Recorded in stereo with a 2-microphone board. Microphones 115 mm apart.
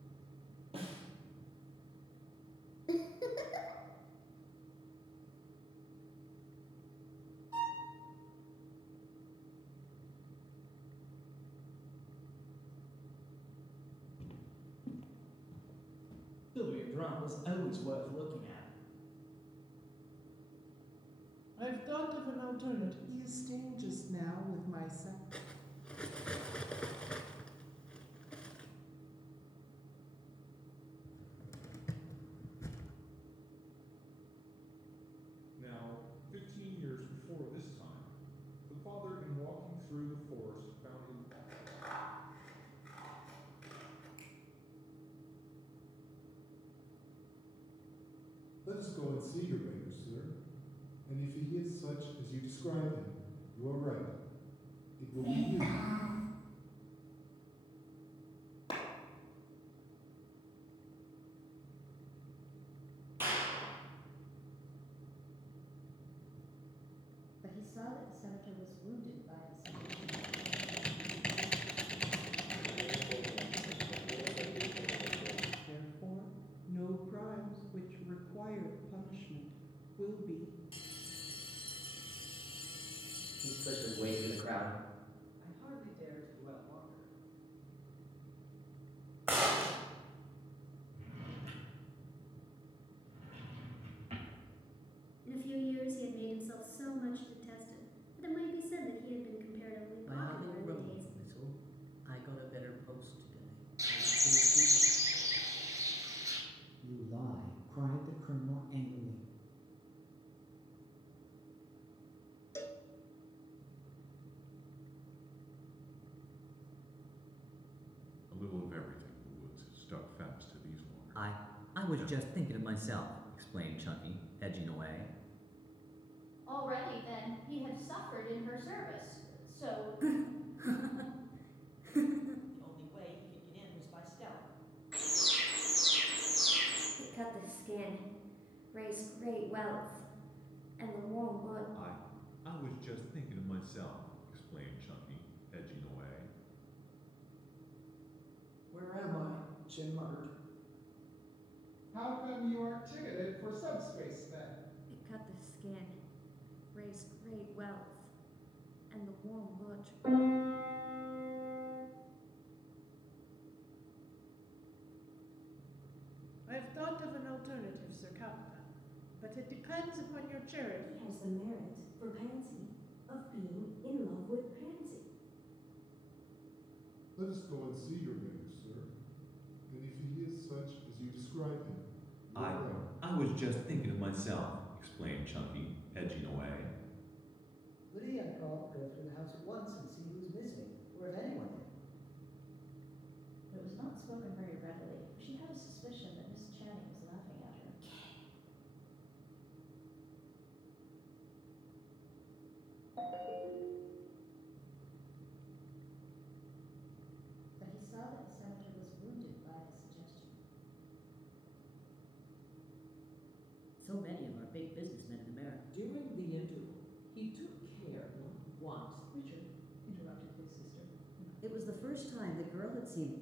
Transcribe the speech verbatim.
Sylvia Grant was always worth looking at. I've thought of an alternative. He is staying just now with my son. Now, fifteen years before this time, the father, in walking through the forest, found a Let us go and see your maker, sir. And if he is such as you describe him, you are right. It will be you. But he saw that the senator was wounded by the senator. Therefore, no crimes which require punishment will be. He pushed away to the crowd. I hardly dare to dwell longer. In a few years, he had made himself so much detested that it might be said that he had been comparatively popular in the days. Little, I got a better post today. You lie, cried the criminal angrily. A little of everything in the woods has stuck fast to these longer. I, I was just thinking of myself, explained Chunky, edging away. Already, then, he had suffered in her service, so... The only way he could get in was by stealth. He cut the skin, raised great wealth, and the warm blood. I, I was just thinking of myself, explained Chunky, edging away. Where am I? Chin muttered. How come you aren't ticketed for subspace then? It cut the skin, raised great wealth, and the warm blood. I've thought of an alternative, Sir Captain, but it depends upon your charity. He has the merit for Pansy of being in love with Pansy. Let us go and see your maker, sir. And if he is such as you describe him, I, I was just thinking of myself, explained Chunky, edging away. Lydia and Carl go through the house at once and see who's missing, or if anyone did. But it was not spoken very readily. She had a suspicion that Miss Channing was laughing at her. But he saw that the senator was wounded by the suggestion. So many of our big businessmen in America. During the interview, he took care not once. Richard interrupted his sister. It was the first time the girl had seen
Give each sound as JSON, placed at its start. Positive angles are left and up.
{"t": 0.7, "sound": "a snare drum", "side_deg": -60, "distance_m": 2.5}
{"t": 2.9, "sound": "a giggle", "side_deg": 40, "distance_m": 1.3}
{"t": 7.5, "sound": "a violin", "side_deg": -30, "distance_m": 3.5}
{"t": 14.2, "sound": "footsteps", "side_deg": 65, "distance_m": 1.3}
{"t": 16.6, "sound": "a man speaking", "side_deg": 5, "distance_m": 3.5}
{"t": 21.6, "sound": "a woman speaking", "side_deg": -40, "distance_m": 2.0}
{"t": 23.1, "sound": "a woman speaking", "side_deg": -35, "distance_m": 1.4}
{"t": 25.3, "sound": "cutlery clinking", "side_deg": 10, "distance_m": 0.8}
{"t": 31.1, "sound": "a cupboard door", "side_deg": 30, "distance_m": 0.8}
{"t": 35.6, "sound": "a man speaking", "side_deg": -30, "distance_m": 1.4}
{"t": 41.3, "sound": "scissors", "side_deg": 5, "distance_m": 1.9}
{"t": 44.2, "sound": "a finger snap", "side_deg": -50, "distance_m": 2.5}
{"t": 48.7, "sound": "a man speaking", "side_deg": 20, "distance_m": 4.0}
{"t": 55.1, "sound": "a child speaking", "side_deg": -30, "distance_m": 4.0}
{"t": 58.7, "sound": "a clap", "side_deg": 45, "distance_m": 3.0}
{"t": 63.2, "sound": "a clap", "side_deg": -20, "distance_m": 2.0}
{"t": 67.4, "sound": "a woman speaking", "side_deg": -30, "distance_m": 1.6}
{"t": 69.7, "sound": "typing on a keyboard", "side_deg": 10, "distance_m": 0.6}
{"t": 75.7, "sound": "a woman speaking", "side_deg": 10, "distance_m": 1.3}
{"t": 80.7, "sound": "a bell", "side_deg": 55, "distance_m": 0.6}
{"t": 83.4, "sound": "a man speaking", "side_deg": -75, "distance_m": 4.0}
{"t": 85.4, "sound": "a man speaking", "side_deg": -65, "distance_m": 4.0}
{"t": 89.3, "sound": "a gunshot", "side_deg": -20, "distance_m": 2.0}
{"t": 90.9, "sound": "a drawer", "side_deg": -70, "distance_m": 4.0}
{"t": 95.2, "sound": "a woman speaking", "side_deg": 15, "distance_m": 1.7}
{"t": 100.1, "sound": "a man speaking", "side_deg": -25, "distance_m": 1.4}
{"t": 103.8, "sound": "a bird", "side_deg": -30, "distance_m": 1.2}
{"t": 106.8, "sound": "a man speaking", "side_deg": -35, "distance_m": 1.4}
{"t": 112.5, "sound": "a cowbell", "side_deg": 25, "distance_m": 0.7}
{"t": 118.3, "sound": "a man speaking", "side_deg": -15, "distance_m": 1.2}
{"t": 121.2, "sound": "a man speaking", "side_deg": -20, "distance_m": 1.1}
{"t": 126.5, "sound": "a woman speaking", "side_deg": 15, "distance_m": 4.0}
{"t": 130.0, "sound": "laughter", "side_deg": -25, "distance_m": 1.2}
{"t": 132.5, "sound": "a man speaking", "side_deg": 0, "distance_m": 4.0}
{"t": 134.9, "sound": "an alarm", "side_deg": 0, "distance_m": 1.9}
{"t": 137.0, "sound": "a woman speaking", "side_deg": -15, "distance_m": 2.0}
{"t": 141.8, "sound": "a man speaking", "side_deg": 10, "distance_m": 1.4}
{"t": 148.7, "sound": "a woman speaking", "side_deg": -60, "distance_m": 3.5}
{"t": 151.9, "sound": "a woman speaking", "side_deg": -15, "distance_m": 3.5}
{"t": 154.9, "sound": "a woman speaking", "side_deg": -5, "distance_m": 1.2}
{"t": 160.0, "sound": "a piano", "side_deg": -45, "distance_m": 4.5}
{"t": 166.5, "sound": "a woman speaking", "side_deg": -20, "distance_m": 1.4}
{"t": 170.8, "sound": "a woman speaking", "side_deg": -40, "distance_m": 3.5}
{"t": 177.2, "sound": "a man speaking", "side_deg": -40, "distance_m": 5.0}
{"t": 182.3, "sound": "a man speaking", "side_deg": -20, "distance_m": 2.0}
{"t": 187.9, "sound": "a man speaking", "side_deg": 30, "distance_m": 3.5}
{"t": 193.5, "sound": "a woman speaking", "side_deg": -70, "distance_m": 5.0}
{"t": 197.8, "sound": "whispering", "side_deg": 5, "distance_m": 3.5}
{"t": 203.0, "sound": "a ringtone", "side_deg": -40, "distance_m": 1.8}
{"t": 207.6, "sound": "a woman speaking", "side_deg": -40, "distance_m": 1.4}
{"t": 213.8, "sound": "a man speaking", "side_deg": 15, "distance_m": 1.2}
{"t": 215.7, "sound": "a woman speaking", "side_deg": 45, "distance_m": 1.7}
{"t": 219.1, "sound": "a woman speaking", "side_deg": -70, "distance_m": 5.0}
{"t": 221.4, "sound": "a woman speaking", "side_deg": -25, "distance_m": 1.1}